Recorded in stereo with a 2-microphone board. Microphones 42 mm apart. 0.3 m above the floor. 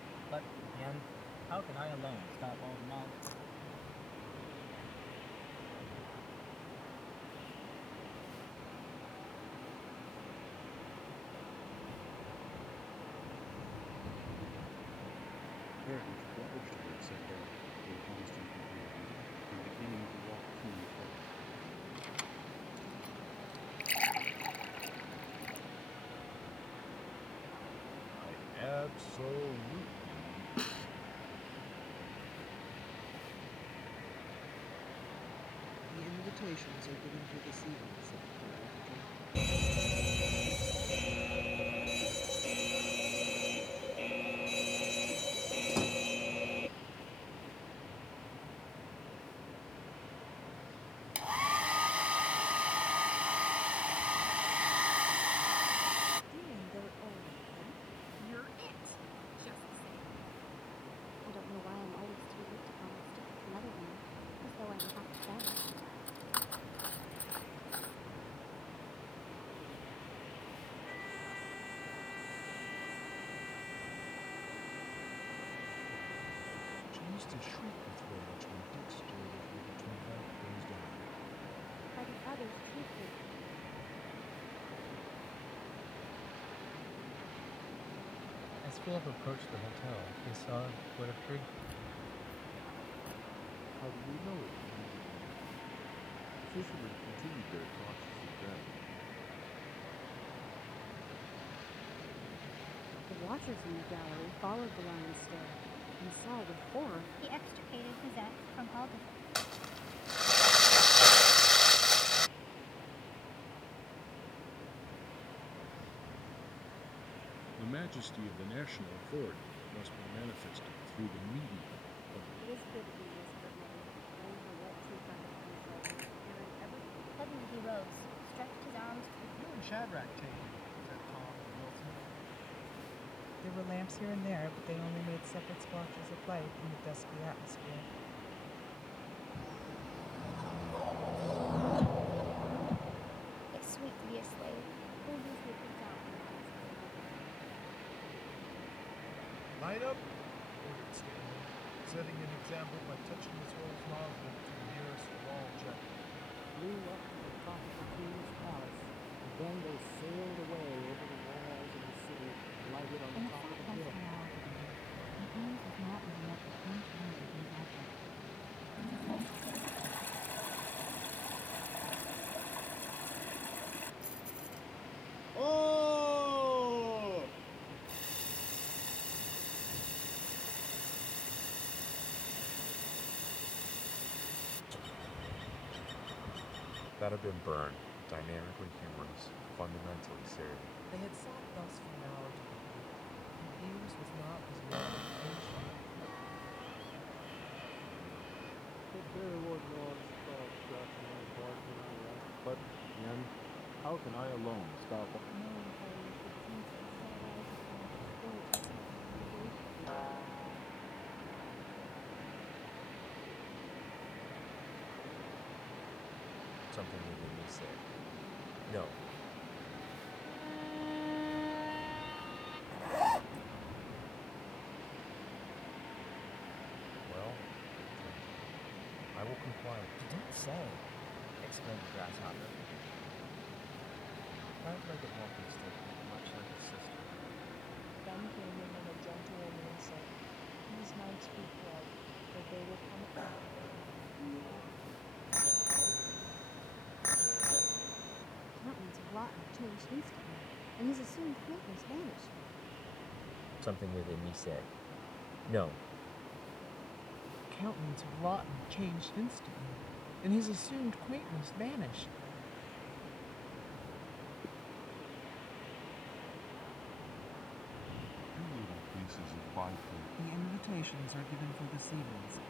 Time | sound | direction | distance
0.3 | a man speaking | 30° right (ahead or behind) | ?
3.2 | a crack | 60° left (ahead or behind) | ?
15.9 | a man speaking | 25° right (ahead or behind) | ?
21.9 | keys jangling | 30° right (ahead or behind) | ?
23.8 | a splash | 35° left (ahead or behind) | ?
28.2 | a man speaking | 15° right (ahead or behind) | ?
30.6 | a snare drum | 25° left (ahead or behind) | ?
35.9 | a woman speaking | 25° left (ahead or behind) | ?
39.4 | a fire alarm | 5° left (ahead or behind) | ?
45.7 | a door slam | 15° right (ahead or behind) | ?
51.1 | a hair dryer | 35° right (ahead or behind) | ?
56.3 | a woman speaking | 5° right (ahead or behind) | ?
58.2 | a woman speaking | 40° right (ahead or behind) | ?
61.2 | a woman speaking | 25° right (ahead or behind) | ?
64.8 | cutlery clinking | 40° left (ahead or behind) | ?
70.8 | a trumpet | 5° left (ahead or behind) | ?
76.9 | a man speaking | 10° left (ahead or behind) | ?
82.0 | a woman speaking | 45° left (ahead or behind) | ?
88.6 | a man speaking | 20° left (ahead or behind) | ?
91.6 | keys jangling | 40° right (ahead or behind) | ?
93.8 | a man speaking | 15° left (ahead or behind) | ?
96.4 | a man speaking | 70° left (ahead or behind) | ?
103.1 | a woman speaking | 35° left (ahead or behind) | ?
107.2 | a woman speaking | 40° left (ahead or behind) | ?
109.3 | crumpling | 10° left (ahead or behind) | ?
117.6 | a man speaking | centre (ahead or behind) | ?
122.4 | a woman speaking | 45° right (ahead or behind) | ?
125.8 | a camera shutter | 60° right (ahead or behind) | ?
127.2 | a woman speaking | 40° left (ahead or behind) | ?
129.4 | a man speaking | 35° left (ahead or behind) | ?
133.4 | a woman speaking | 20° left (ahead or behind) | ?
139.3 | a whoosh | 10° left (ahead or behind) | ?
143.5 | a woman speaking | 30° left (ahead or behind) | ?
145.1 | a woman speaking | 20° left (ahead or behind) | ?
149.6 | a man speaking | 30° right (ahead or behind) | ?
156.2 | a man speaking | 55° right (ahead or behind) | ?
163.1 | a woman speaking | 50° right (ahead or behind) | ?
168.8 | a toilet flushing | 55° left (ahead or behind) | ?
174.0 | keys jangling | 25° right (ahead or behind) | ?
175.3 | a shout | 30° left (ahead or behind) | ?
177.8 | a running tap | 30° left (ahead or behind) | ?
184.7 | a bird | 5° left (ahead or behind) | ?
187.0 | a man speaking | 20° left (ahead or behind) | ?
190.9 | a woman speaking | 5° right (ahead or behind) | ?
194.7 | a cupboard door | 25° right (ahead or behind) | ?
198.9 | a man speaking | 25° left (ahead or behind) | ?
202.4 | a man speaking | 35° left (ahead or behind) | ?
205.3 | a woman speaking | 5° right (ahead or behind) | ?
208.5 | typing on a keyboard | 60° left (ahead or behind) | ?
209.9 | a snare drum | 25° left (ahead or behind) | ?
216.7 | a man speaking | 5° right (ahead or behind) | ?
220.3 | a violin | 5° left (ahead or behind) | ?
222.7 | a zipper | 5° right (ahead or behind) | ?
227.1 | a man speaking | 20° left (ahead or behind) | ?
230.0 | a man speaking | 35° left (ahead or behind) | ?
234.6 | a man speaking | 40° right (ahead or behind) | ?
238.0 | a woman speaking | 20° right (ahead or behind) | ?
243.2 | a bicycle bell | 70° left (ahead or behind) | ?
248.6 | a woman speaking | 10° left (ahead or behind) | ?
253.6 | a man speaking | 25° right (ahead or behind) | ?
257.5 | a woman speaking | 25° right (ahead or behind) | ?
264.4 | a zipper | 45° right (ahead or behind) | ?
268.3 | a man speaking | 25° right (ahead or behind) | ?
270.2 | a woman speaking | 55° left (ahead or behind) | ?